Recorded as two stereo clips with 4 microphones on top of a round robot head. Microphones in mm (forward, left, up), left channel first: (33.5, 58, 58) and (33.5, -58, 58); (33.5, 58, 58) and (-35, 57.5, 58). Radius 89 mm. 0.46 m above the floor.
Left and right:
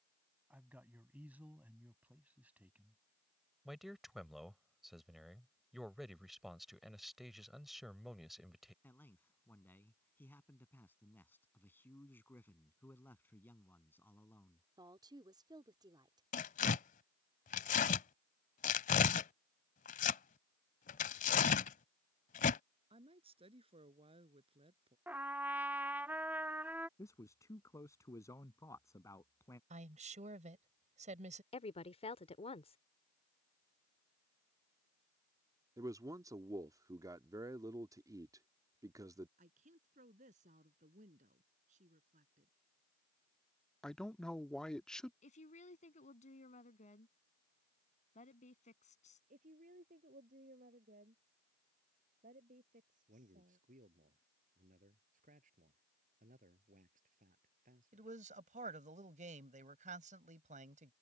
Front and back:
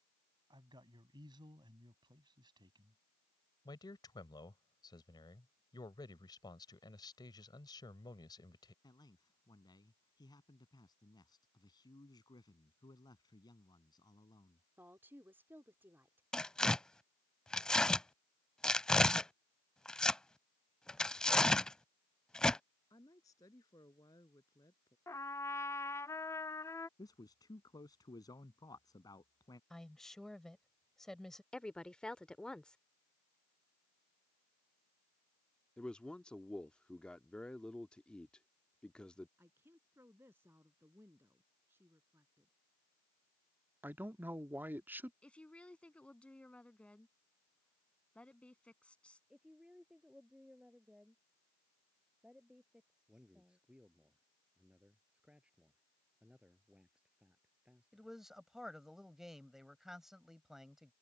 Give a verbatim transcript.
I've got your easel, and your place is taken. My dear Twemlow, says Veneering, your ready response to Anastasia's unceremonious invitation. At length, one day, he happened to pass the nest of a huge griffin who had left her young ones all alone. All, too, was filled with delight. I might study for a while with Leadpole. This was too close to his own thoughts about plant. I am sure of it, said Missus Everybody felt it at once. There was once a wolf who got very little to eat because the... I can't throw this out of the window, she reflected. I don't know why it should... If you really think it will do your mother good, let it be fixed. If you really think it will do your mother good, let it be fixed. One group so. squealed more, another scratched more, another waxed fat faster. It was a part of the little game they were constantly playing together.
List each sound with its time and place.
0.5 s a man speaking: 170° right
3.6 s a man speaking: straight ahead
8.8 s a man speaking: 15° left
14.8 s a woman speaking: 130° right
16.3 s tearing paper: 80° left
22.9 s a woman speaking: 50° right
25.1 s a trumpet: 20° right
27.0 s a man speaking: 25° left
29.7 s a woman speaking: 85° right
31.5 s a woman speaking: 75° left
35.8 s a man speaking: 65° right
39.4 s a woman speaking: 115° right
43.8 s a man speaking: 170° left
45.2 s a woman speaking: 75° left
49.3 s a woman speaking: 95° right
53.1 s a man speaking: 100° right
57.9 s a man speaking: 95° right